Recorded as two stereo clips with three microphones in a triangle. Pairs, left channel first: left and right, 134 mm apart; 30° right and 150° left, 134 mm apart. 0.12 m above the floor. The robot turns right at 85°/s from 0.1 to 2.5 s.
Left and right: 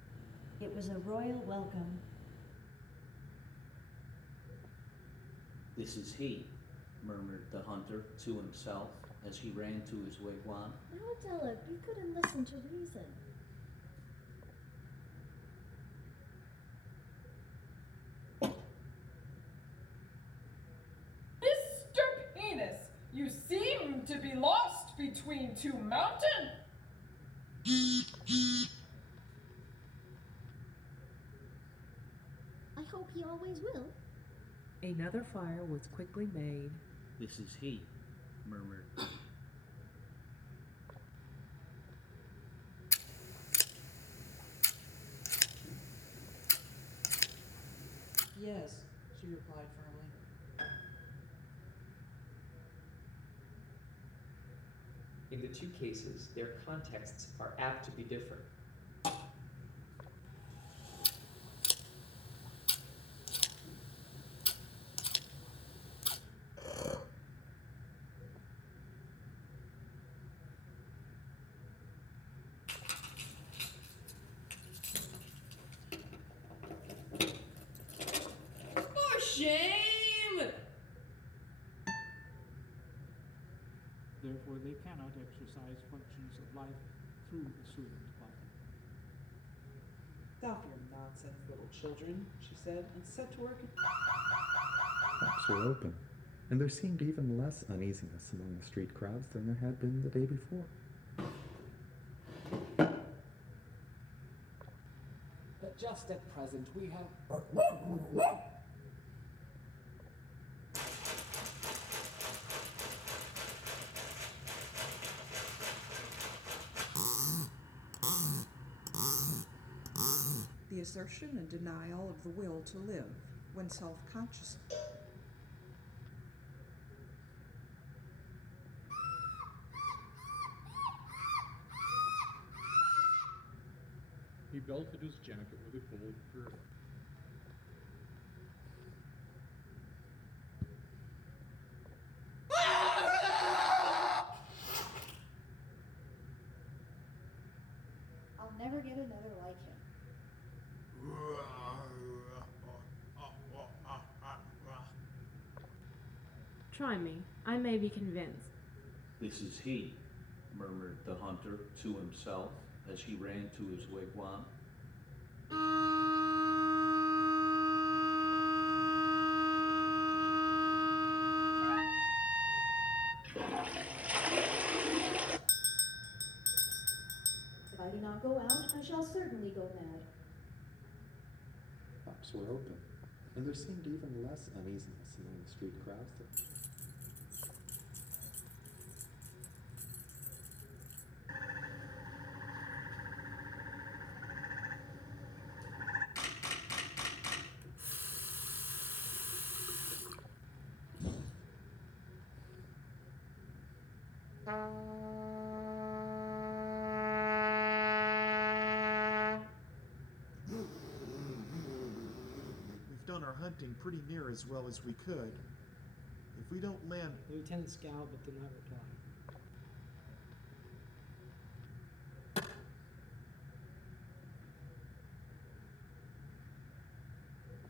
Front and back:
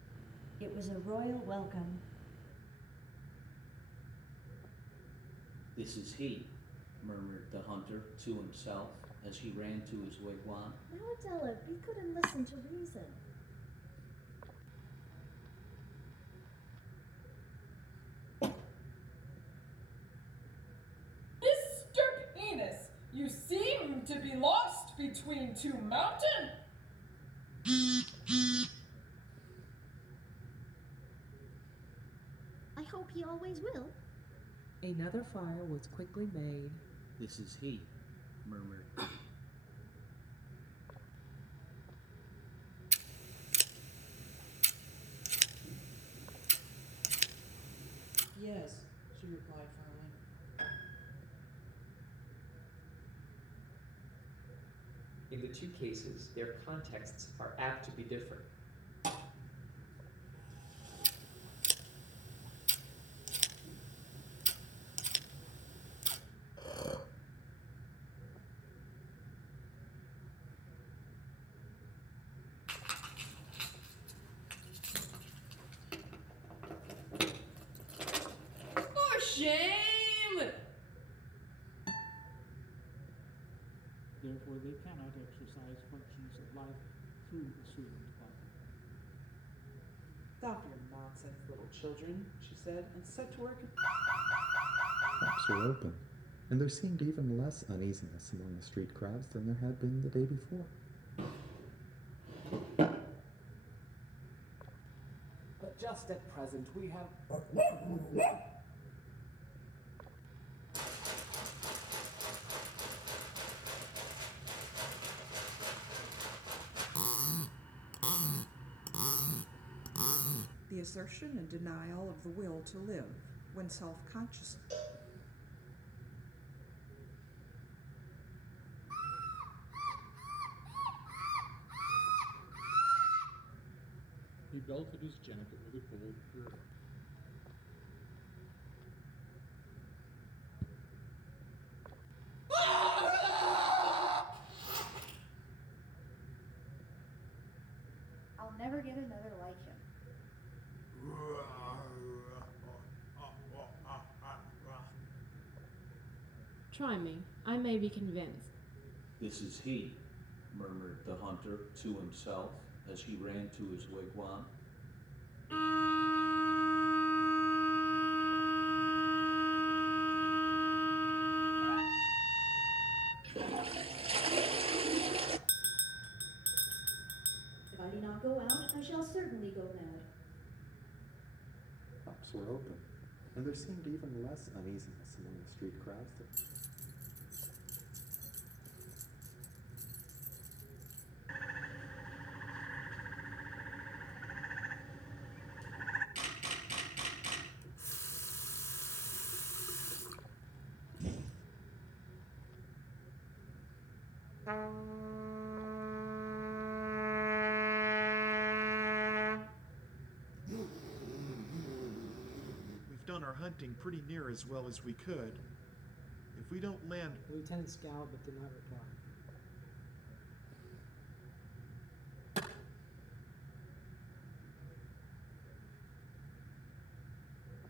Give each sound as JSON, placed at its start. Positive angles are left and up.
{"t": 0.6, "sound": "a woman speaking", "azimuth_deg": 155, "distance_m": 3.0}
{"t": 5.8, "sound": "a man speaking", "azimuth_deg": 155, "distance_m": 6.0}
{"t": 10.9, "sound": "a woman speaking", "azimuth_deg": -140, "distance_m": 3.5}
{"t": 12.2, "sound": "chopping", "azimuth_deg": -140, "distance_m": 0.5}
{"t": 18.4, "sound": "a door slam", "azimuth_deg": -60, "distance_m": 2.5}
{"t": 21.4, "sound": "a shout", "azimuth_deg": -170, "distance_m": 4.5}
{"t": 27.6, "sound": "a phone buzzing", "azimuth_deg": -125, "distance_m": 1.3}
{"t": 32.8, "sound": "a woman speaking", "azimuth_deg": -115, "distance_m": 1.2}
{"t": 34.8, "sound": "a woman speaking", "azimuth_deg": 20, "distance_m": 2.0}
{"t": 37.2, "sound": "a man speaking", "azimuth_deg": 160, "distance_m": 1.2}
{"t": 39.0, "sound": "a cough", "azimuth_deg": -135, "distance_m": 6.0}
{"t": 42.9, "sound": "scissors", "azimuth_deg": 155, "distance_m": 0.6}
{"t": 48.4, "sound": "a woman speaking", "azimuth_deg": 150, "distance_m": 4.0}
{"t": 50.6, "sound": "a piano", "azimuth_deg": 125, "distance_m": 6.5}
{"t": 55.3, "sound": "a man speaking", "azimuth_deg": 115, "distance_m": 7.0}
{"t": 59.0, "sound": "a thud", "azimuth_deg": 135, "distance_m": 3.5}
{"t": 61.0, "sound": "scissors", "azimuth_deg": 135, "distance_m": 0.7}
{"t": 66.6, "sound": "breathing", "azimuth_deg": 25, "distance_m": 0.7}
{"t": 72.7, "sound": "a squeak", "azimuth_deg": 70, "distance_m": 2.5}
{"t": 79.0, "sound": "a shout", "azimuth_deg": 100, "distance_m": 4.5}
{"t": 81.9, "sound": "a guitar", "azimuth_deg": 5, "distance_m": 1.4}
{"t": 84.2, "sound": "a man speaking", "azimuth_deg": 5, "distance_m": 4.5}
{"t": 90.4, "sound": "a woman speaking", "azimuth_deg": 105, "distance_m": 6.0}
{"t": 93.8, "sound": "an alarm", "azimuth_deg": 55, "distance_m": 3.0}
{"t": 95.2, "sound": "a man speaking", "azimuth_deg": -160, "distance_m": 1.8}
{"t": 101.2, "sound": "a drawer", "azimuth_deg": 180, "distance_m": 5.0}
{"t": 105.6, "sound": "a man speaking", "azimuth_deg": -135, "distance_m": 4.5}
{"t": 107.3, "sound": "a dog barking", "azimuth_deg": -35, "distance_m": 1.6}
{"t": 110.7, "sound": "a rattle", "azimuth_deg": -155, "distance_m": 5.5}
{"t": 117.0, "sound": "cutlery clinking", "azimuth_deg": -90, "distance_m": 0.7}
{"t": 120.7, "sound": "a woman speaking", "azimuth_deg": -145, "distance_m": 1.5}
{"t": 124.7, "sound": "a cowbell", "azimuth_deg": 125, "distance_m": 10.0}
{"t": 128.9, "sound": "a scream", "azimuth_deg": 90, "distance_m": 5.0}
{"t": 134.5, "sound": "a man speaking", "azimuth_deg": -15, "distance_m": 2.0}
{"t": 140.6, "sound": "ticking", "azimuth_deg": -50, "distance_m": 1.2}
{"t": 142.5, "sound": "a scream", "azimuth_deg": 180, "distance_m": 2.5}
{"t": 144.3, "sound": "a zipper", "azimuth_deg": 105, "distance_m": 7.5}
{"t": 148.4, "sound": "a woman speaking", "azimuth_deg": -135, "distance_m": 8.0}
{"t": 150.9, "sound": "laughter", "azimuth_deg": 10, "distance_m": 1.6}
{"t": 156.7, "sound": "a woman speaking", "azimuth_deg": 155, "distance_m": 1.4}
{"t": 159.2, "sound": "a man speaking", "azimuth_deg": -170, "distance_m": 6.5}
{"t": 165.5, "sound": "a violin", "azimuth_deg": -90, "distance_m": 1.0}
{"t": 171.6, "sound": "a trumpet", "azimuth_deg": -10, "distance_m": 1.1}
{"t": 173.2, "sound": "a toilet flushing", "azimuth_deg": -170, "distance_m": 0.6}
{"t": 175.5, "sound": "a bell", "azimuth_deg": -140, "distance_m": 0.7}
{"t": 177.7, "sound": "a woman speaking", "azimuth_deg": 150, "distance_m": 8.0}
{"t": 182.1, "sound": "a man speaking", "azimuth_deg": -140, "distance_m": 5.5}
{"t": 186.3, "sound": "keys jangling", "azimuth_deg": 140, "distance_m": 0.9}
{"t": 191.3, "sound": "a bird", "azimuth_deg": -110, "distance_m": 1.6}
{"t": 196.2, "sound": "a camera shutter", "azimuth_deg": 155, "distance_m": 4.5}
{"t": 197.6, "sound": "a running tap", "azimuth_deg": -50, "distance_m": 0.9}
{"t": 201.0, "sound": "an explosion", "azimuth_deg": 140, "distance_m": 0.7}
{"t": 204.5, "sound": "a trumpet", "azimuth_deg": -145, "distance_m": 1.1}
{"t": 210.3, "sound": "a zipper", "azimuth_deg": 150, "distance_m": 5.0}
{"t": 212.9, "sound": "a man speaking", "azimuth_deg": 70, "distance_m": 1.2}
{"t": 217.3, "sound": "a man speaking", "azimuth_deg": -90, "distance_m": 2.5}
{"t": 222.4, "sound": "a clap", "azimuth_deg": 125, "distance_m": 4.0}